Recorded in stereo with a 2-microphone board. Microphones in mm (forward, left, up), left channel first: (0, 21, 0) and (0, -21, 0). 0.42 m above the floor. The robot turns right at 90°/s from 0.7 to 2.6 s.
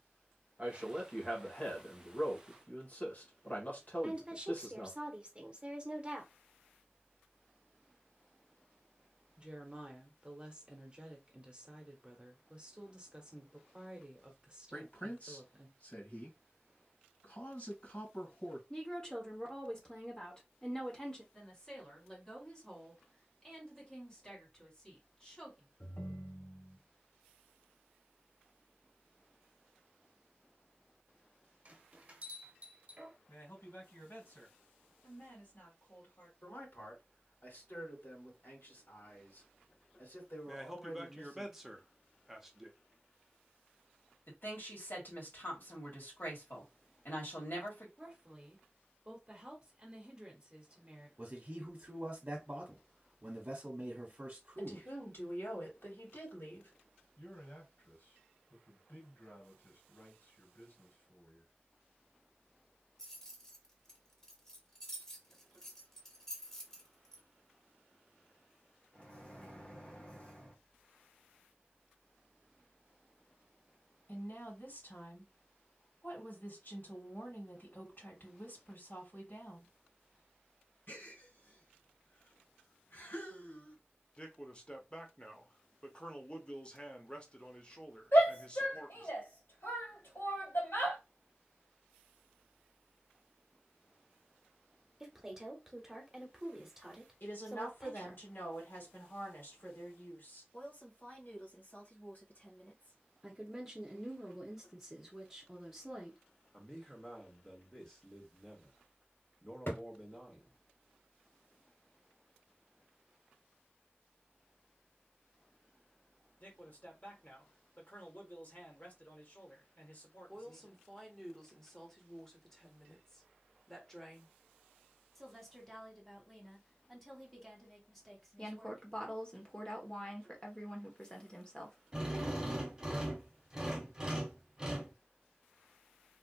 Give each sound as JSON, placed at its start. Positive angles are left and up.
{"t": 0.6, "sound": "a man speaking", "azimuth_deg": -45, "distance_m": 1.3}
{"t": 4.0, "sound": "a woman speaking", "side_deg": -25, "distance_m": 0.9}
{"t": 9.4, "sound": "a woman speaking", "side_deg": -25, "distance_m": 1.0}
{"t": 14.7, "sound": "a man speaking", "side_deg": 40, "distance_m": 2.0}
{"t": 18.7, "sound": "a woman speaking", "side_deg": 20, "distance_m": 1.4}
{"t": 21.3, "sound": "a woman speaking", "side_deg": 20, "distance_m": 2.0}
{"t": 25.8, "sound": "a ringtone", "side_deg": 50, "distance_m": 0.7}
{"t": 31.6, "sound": "a bell", "side_deg": -35, "distance_m": 0.6}
{"t": 33.3, "sound": "a man speaking", "side_deg": 70, "distance_m": 2.5}
{"t": 35.0, "sound": "a woman speaking", "side_deg": 50, "distance_m": 2.0}
{"t": 36.4, "sound": "a man speaking", "side_deg": 60, "distance_m": 2.5}
{"t": 40.5, "sound": "a man speaking", "side_deg": -5, "distance_m": 0.7}
{"t": 44.3, "sound": "a woman speaking", "side_deg": 60, "distance_m": 2.0}
{"t": 48.0, "sound": "a woman speaking", "side_deg": -20, "distance_m": 1.2}
{"t": 51.2, "sound": "a man speaking", "side_deg": -45, "distance_m": 1.0}
{"t": 54.6, "sound": "a woman speaking", "side_deg": 65, "distance_m": 2.0}
{"t": 57.2, "sound": "a man speaking", "side_deg": 55, "distance_m": 2.5}
{"t": 63.0, "sound": "keys jangling", "side_deg": 10, "distance_m": 0.8}
{"t": 68.9, "sound": "a microwave", "side_deg": 25, "distance_m": 1.1}
{"t": 74.1, "sound": "a woman speaking", "side_deg": 55, "distance_m": 2.5}
{"t": 80.9, "sound": "a gasp", "side_deg": 55, "distance_m": 2.5}
{"t": 84.2, "sound": "a man speaking", "side_deg": 25, "distance_m": 0.8}
{"t": 88.1, "sound": "a shout", "side_deg": 65, "distance_m": 2.5}
{"t": 95.0, "sound": "a woman speaking", "side_deg": -10, "distance_m": 1.2}
{"t": 97.2, "sound": "a woman speaking", "side_deg": 60, "distance_m": 1.8}
{"t": 100.5, "sound": "a woman speaking", "side_deg": 50, "distance_m": 2.0}
{"t": 103.2, "sound": "a woman speaking", "side_deg": -10, "distance_m": 0.9}
{"t": 106.5, "sound": "a man speaking", "side_deg": 20, "distance_m": 1.2}
{"t": 109.7, "sound": "a thud", "side_deg": 65, "distance_m": 2.5}
{"t": 116.4, "sound": "a man speaking", "side_deg": 45, "distance_m": 1.3}
{"t": 120.3, "sound": "a woman speaking", "side_deg": 10, "distance_m": 1.1}
{"t": 125.2, "sound": "a woman speaking", "side_deg": 5, "distance_m": 1.2}
{"t": 128.4, "sound": "a woman speaking", "side_deg": 20, "distance_m": 1.0}
{"t": 131.9, "sound": "a drill", "side_deg": -15, "distance_m": 1.6}